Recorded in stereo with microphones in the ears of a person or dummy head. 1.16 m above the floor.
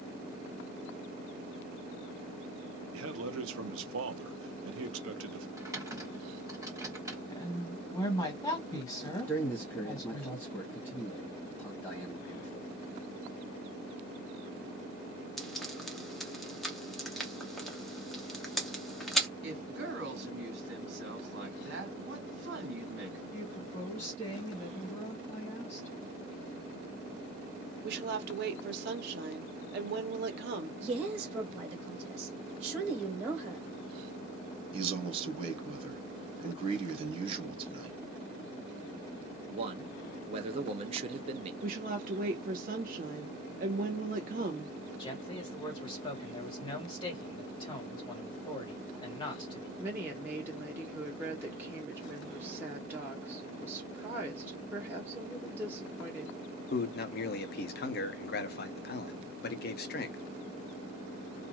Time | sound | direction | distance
2.9 | a man speaking | 75° right (ahead or behind) | 0.8 m
5.6 | typing on a keyboard | 20° right (ahead or behind) | 1.2 m
7.3 | a woman speaking | 15° left (ahead or behind) | 1.5 m
9.3 | a man speaking | 10° left (ahead or behind) | 1.5 m
15.4 | frying | 5° left (ahead or behind) | 0.7 m
19.4 | a woman speaking | 65° right (ahead or behind) | 1.6 m
23.3 | a woman speaking | 10° left (ahead or behind) | 1.5 m
27.8 | a woman speaking | 60° right (ahead or behind) | 0.9 m
30.8 | a woman speaking | 35° right (ahead or behind) | 1.1 m
34.7 | a man speaking | 25° right (ahead or behind) | 1.1 m
39.5 | a man speaking | 30° right (ahead or behind) | 0.6 m
41.6 | a woman speaking | 40° right (ahead or behind) | 0.6 m
45.0 | a man speaking | 20° left (ahead or behind) | 1.3 m
49.8 | a woman speaking | 10° right (ahead or behind) | 0.6 m
56.7 | a man speaking | 50° left (ahead or behind) | 0.7 m